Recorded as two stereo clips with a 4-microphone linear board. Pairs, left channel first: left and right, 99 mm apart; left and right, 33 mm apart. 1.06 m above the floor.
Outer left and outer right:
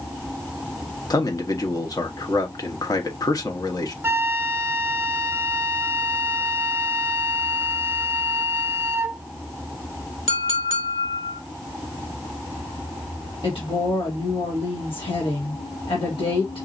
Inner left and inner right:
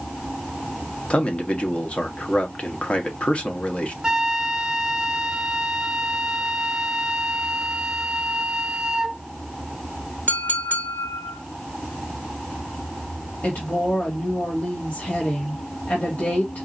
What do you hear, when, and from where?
1.1 s a man speaking: 40° left (ahead or behind), 1.2 m
4.0 s a flute: 25° right (ahead or behind), 0.6 m
10.3 s a clink: 65° left (ahead or behind), 1.7 m
13.4 s a woman speaking: 60° left (ahead or behind), 1.5 m